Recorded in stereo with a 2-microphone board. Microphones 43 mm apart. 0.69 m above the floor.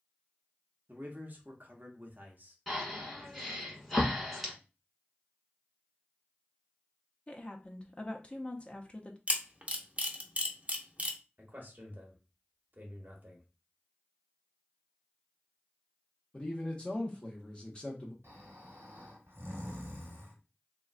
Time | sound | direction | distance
0.9 | a man speaking | 45° right (ahead or behind) | 0.7 m
2.7 | breathing | centre (ahead or behind) | 1.0 m
7.3 | a woman speaking | 30° left (ahead or behind) | 0.5 m
9.3 | a camera shutter | 30° right (ahead or behind) | 0.5 m
11.4 | a man speaking | 45° right (ahead or behind) | 0.9 m
16.3 | a man speaking | 25° left (ahead or behind) | 0.9 m
18.2 | snoring | 70° right (ahead or behind) | 1.0 m